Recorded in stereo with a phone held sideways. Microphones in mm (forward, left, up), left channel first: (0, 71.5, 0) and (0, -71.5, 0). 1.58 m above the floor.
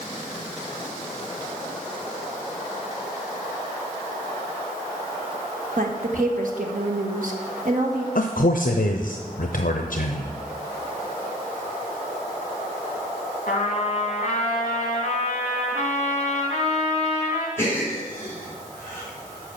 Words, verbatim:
But the papers give me the news, and I'll be... Of course it is, retorted Jenny.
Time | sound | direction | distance
5.8 | a woman speaking | 70° right (ahead or behind) | 1.6 m
8.2 | a man speaking | 75° left (ahead or behind) | 0.7 m
13.5 | a trumpet | 55° left (ahead or behind) | 2.5 m
17.6 | a gasp | 15° left (ahead or behind) | 3.5 m